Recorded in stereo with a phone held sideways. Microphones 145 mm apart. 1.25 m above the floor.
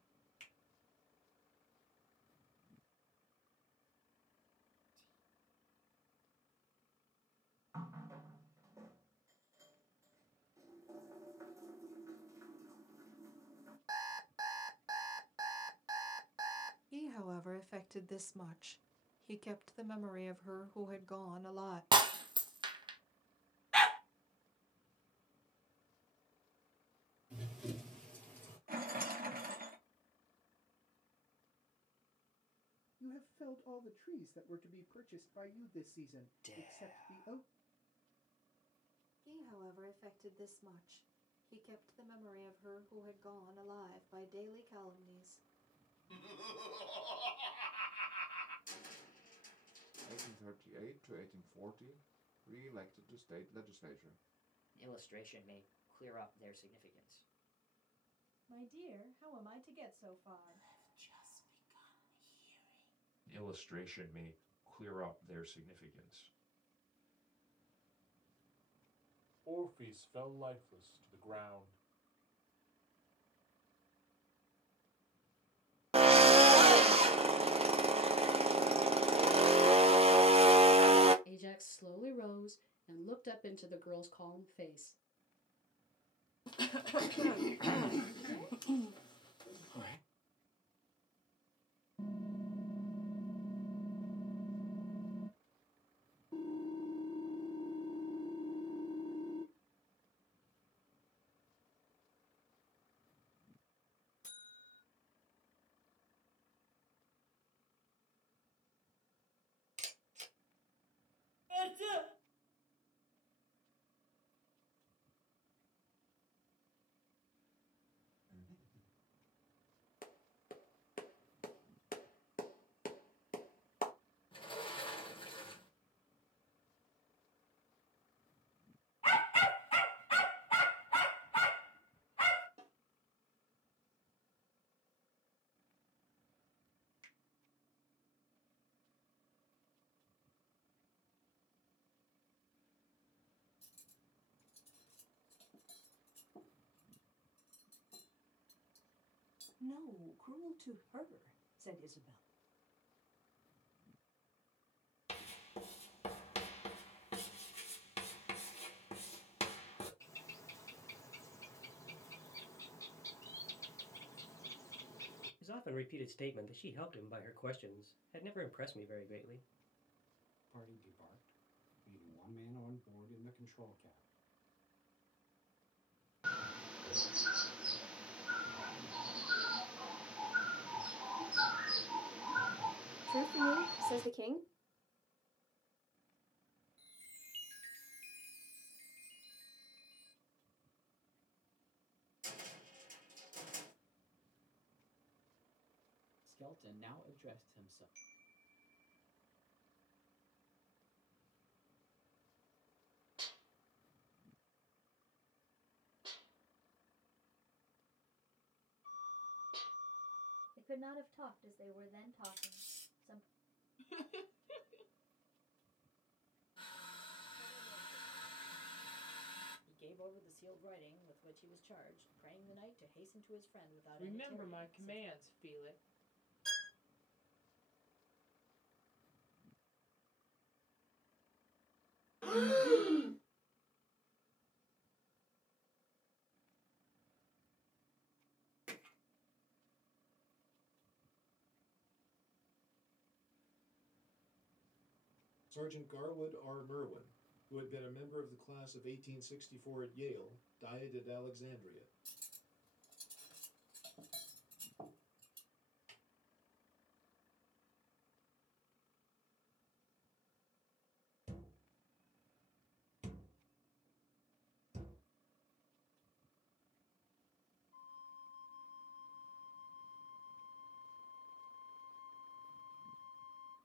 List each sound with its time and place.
0.4 s a finger snap: 55° left (ahead or behind), 1.7 m
5.0 s whispering: 70° right (ahead or behind), 1.5 m
7.7 s a running tap: 20° right (ahead or behind), 0.6 m
13.9 s an alarm clock: 25° right (ahead or behind), 0.6 m
16.9 s a woman speaking: centre (ahead or behind), 0.5 m
21.9 s breaking glass: 30° right (ahead or behind), 0.5 m
23.7 s a dog barking: 5° left (ahead or behind), 0.7 m
27.3 s running footsteps: 10° right (ahead or behind), 1.6 m; by 28.6 s 20° left (ahead or behind), 1.7 m
28.7 s a rattle: 80° right, 0.8 m
33.0 s a man speaking: 55° left (ahead or behind), 0.6 m
36.4 s whispering: 60° left (ahead or behind), 0.5 m
39.2 s a woman speaking: 25° right (ahead or behind), 1.5 m
46.1 s laughter: 35° left (ahead or behind), 1.8 m
48.7 s a cupboard door: 70° left (ahead or behind), 1.2 m
50.0 s a man speaking: 25° right (ahead or behind), 0.7 m
54.8 s a man speaking: 70° left (ahead or behind), 0.9 m
58.5 s a woman speaking: 40° right (ahead or behind), 1.9 m
60.5 s whispering: 30° right (ahead or behind), 1.7 m
63.3 s a man speaking: 10° right (ahead or behind), 1.5 m
69.5 s a man speaking: 35° right (ahead or behind), 1.6 m
75.9 s a drill: 45° right (ahead or behind), 0.5 m
81.2 s a woman speaking: 65° left (ahead or behind), 0.9 m
86.5 s throat clearing: 30° left (ahead or behind), 0.6 m
92.0 s typing on a keyboard: 30° left (ahead or behind), 0.9 m
104.2 s a buzzer: 55° left (ahead or behind), 1.0 m
109.8 s a camera shutter: 55° right (ahead or behind), 0.7 m
111.5 s a scream: 60° right (ahead or behind), 1.0 m
118.3 s breathing: 30° right (ahead or behind), 1.8 m
120.0 s a clap: 75° left (ahead or behind), 0.8 m
124.3 s a sliding door: 35° left (ahead or behind), 0.7 m
129.0 s a dog barking: 40° left (ahead or behind), 2 m
132.6 s a snare drum: 50° right (ahead or behind), 1.1 m
137.0 s a finger snap: 35° right (ahead or behind), 1.6 m
143.6 s cutlery clinking: 45° left (ahead or behind), 1.3 m
149.6 s a woman speaking: 50° right (ahead or behind), 1.7 m
155.1 s writing: 45° left (ahead or behind), 0.9 m
160.0 s a bird: 20° left (ahead or behind), 0.5 m
165.4 s a man speaking: 80° left, 0.8 m
170.5 s a man speaking: 55° left (ahead or behind), 1.4 m
176.2 s a bird: 10° right (ahead or behind), 0.6 m
183.1 s a woman speaking: 25° right (ahead or behind), 0.6 m
186.8 s a chime: 45° right (ahead or behind), 0.9 m
192.2 s a cupboard door: 65° right (ahead or behind), 1.2 m
196.3 s a man speaking: 55° right (ahead or behind), 1.6 m
197.9 s a chime: 50° left (ahead or behind), 1.7 m
203.2 s dishes clattering: 35° right (ahead or behind), 1.5 m
208.8 s a flute: 50° right (ahead or behind), 1.8 m
210.6 s a woman speaking: 75° right (ahead or behind), 1.1 m
212.2 s tape being pulled: 55° right (ahead or behind), 1.6 m
213.8 s laughter: 50° left (ahead or behind), 0.6 m
216.6 s crushing: 35° left (ahead or behind), 0.8 m
219.7 s a man speaking: 55° left (ahead or behind), 1.0 m
224.0 s a woman speaking: 55° left (ahead or behind), 0.9 m
226.4 s a violin: 5° left (ahead or behind), 0.6 m
232.2 s breathing: 10° left (ahead or behind), 0.6 m
238.7 s hammering: 10° right (ahead or behind), 1.4 m
245.5 s a man speaking: 55° left (ahead or behind), 1.3 m
252.1 s cutlery clinking: 40° right (ahead or behind), 1.9 m
255.9 s a snare drum: 50° right (ahead or behind), 1.5 m
261.3 s a thud: 55° right (ahead or behind), 1.5 m
267.7 s a flute: 45° right (ahead or behind), 1.1 m